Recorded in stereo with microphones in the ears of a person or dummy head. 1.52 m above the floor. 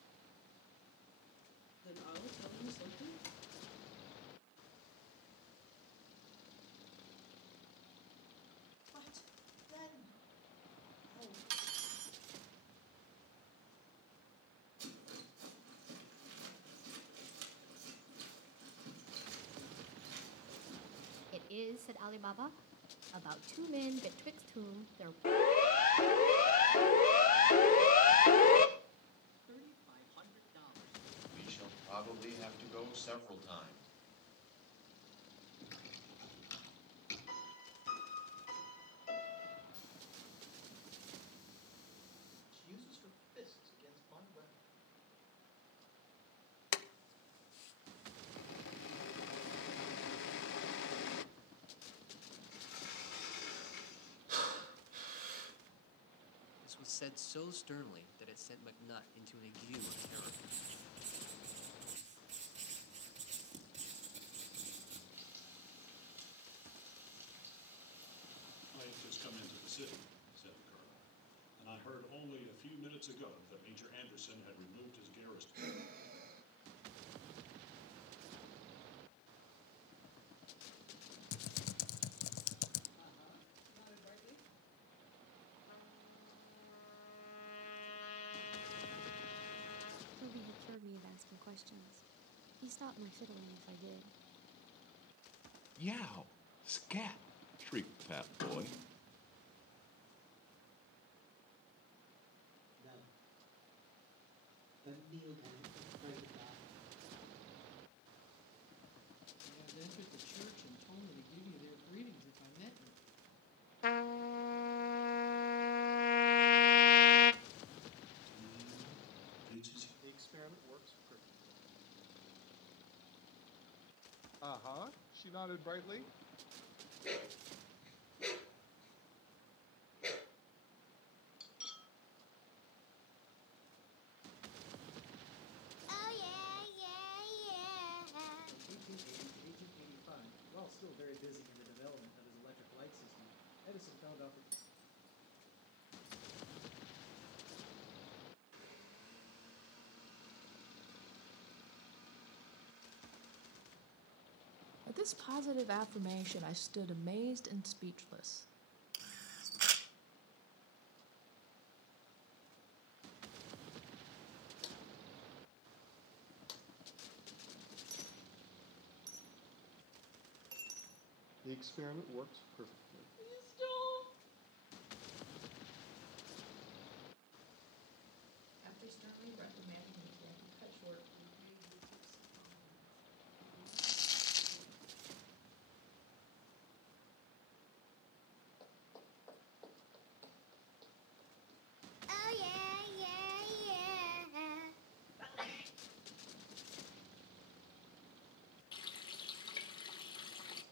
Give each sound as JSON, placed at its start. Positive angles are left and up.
{"t": 1.8, "sound": "a woman speaking", "side_deg": 60, "distance_m": 3.0}
{"t": 3.2, "sound": "tapping", "side_deg": 10, "distance_m": 2.5}
{"t": 8.9, "sound": "a woman speaking", "side_deg": 25, "distance_m": 5.5}
{"t": 11.5, "sound": "cutlery clinking", "side_deg": -70, "distance_m": 1.9}
{"t": 14.8, "sound": "a rattle", "side_deg": -65, "distance_m": 8.0}
{"t": 21.3, "sound": "a woman speaking", "side_deg": -35, "distance_m": 0.7}
{"t": 25.2, "sound": "a siren", "side_deg": 45, "distance_m": 3.5}
{"t": 29.5, "sound": "a man speaking", "side_deg": -65, "distance_m": 2.5}
{"t": 31.3, "sound": "a man speaking", "side_deg": 5, "distance_m": 9.0}
{"t": 35.6, "sound": "typing on a keyboard", "side_deg": 15, "distance_m": 9.5}
{"t": 37.3, "sound": "a piano", "side_deg": 45, "distance_m": 6.0}
{"t": 39.7, "sound": "a hiss", "side_deg": 20, "distance_m": 8.5}
{"t": 42.5, "sound": "a man speaking", "side_deg": -5, "distance_m": 6.0}
{"t": 46.7, "sound": "boiling", "side_deg": 65, "distance_m": 1.0}
{"t": 52.5, "sound": "a sliding door", "side_deg": 60, "distance_m": 5.0}
{"t": 54.3, "sound": "breathing", "side_deg": -50, "distance_m": 6.5}
{"t": 56.6, "sound": "a man speaking", "side_deg": 85, "distance_m": 1.1}
{"t": 59.7, "sound": "writing", "side_deg": -35, "distance_m": 3.0}
{"t": 65.1, "sound": "frying", "side_deg": -10, "distance_m": 8.0}
{"t": 68.7, "sound": "a man speaking", "side_deg": 45, "distance_m": 8.5}
{"t": 75.5, "sound": "breathing", "side_deg": -50, "distance_m": 2.5}
{"t": 81.3, "sound": "typing on a keyboard", "side_deg": 65, "distance_m": 0.7}
{"t": 83.0, "sound": "a woman speaking", "side_deg": 45, "distance_m": 3.0}
{"t": 85.7, "sound": "a trumpet", "side_deg": 40, "distance_m": 8.0}
{"t": 90.2, "sound": "a woman speaking", "side_deg": -50, "distance_m": 0.5}
{"t": 95.8, "sound": "a man speaking", "side_deg": 10, "distance_m": 0.8}
{"t": 98.4, "sound": "a snare drum", "side_deg": 80, "distance_m": 4.0}
{"t": 102.8, "sound": "a man speaking", "side_deg": -35, "distance_m": 4.0}
{"t": 109.5, "sound": "a woman speaking", "side_deg": 40, "distance_m": 2.0}
{"t": 113.8, "sound": "a trumpet", "side_deg": 45, "distance_m": 0.6}
{"t": 118.3, "sound": "a man speaking", "side_deg": 65, "distance_m": 10.0}
{"t": 120.0, "sound": "a man speaking", "side_deg": -25, "distance_m": 1.7}
{"t": 124.4, "sound": "a woman speaking", "side_deg": 20, "distance_m": 1.0}
{"t": 127.0, "sound": "a dog barking", "side_deg": 5, "distance_m": 6.5}
{"t": 131.4, "sound": "cutlery clinking", "side_deg": -5, "distance_m": 1.5}
{"t": 135.9, "sound": "singing", "side_deg": 75, "distance_m": 0.8}
{"t": 138.5, "sound": "a man speaking", "side_deg": 55, "distance_m": 1.5}
{"t": 144.5, "sound": "tapping", "side_deg": -25, "distance_m": 3.5}
{"t": 148.5, "sound": "a blender", "side_deg": -80, "distance_m": 6.5}
{"t": 154.9, "sound": "a woman speaking", "side_deg": -55, "distance_m": 0.8}
{"t": 158.9, "sound": "a camera shutter", "side_deg": -60, "distance_m": 1.3}
{"t": 164.6, "sound": "a drawer", "side_deg": 30, "distance_m": 2.5}
{"t": 167.9, "sound": "a dropped coin", "side_deg": -20, "distance_m": 2.0}
{"t": 171.4, "sound": "a man speaking", "side_deg": -20, "distance_m": 1.0}
{"t": 173.2, "sound": "crying", "side_deg": 25, "distance_m": 2.5}
{"t": 178.6, "sound": "a woman speaking", "side_deg": -50, "distance_m": 7.0}
{"t": 181.1, "sound": "a woman speaking", "side_deg": -75, "distance_m": 4.5}
{"t": 183.7, "sound": "crumpling", "side_deg": 20, "distance_m": 0.9}
{"t": 188.6, "sound": "footsteps", "side_deg": 25, "distance_m": 3.5}
{"t": 192.1, "sound": "singing", "side_deg": -55, "distance_m": 1.1}
{"t": 195.2, "sound": "a sneeze", "side_deg": 0, "distance_m": 2.0}
{"t": 198.7, "sound": "a running tap", "side_deg": 25, "distance_m": 0.9}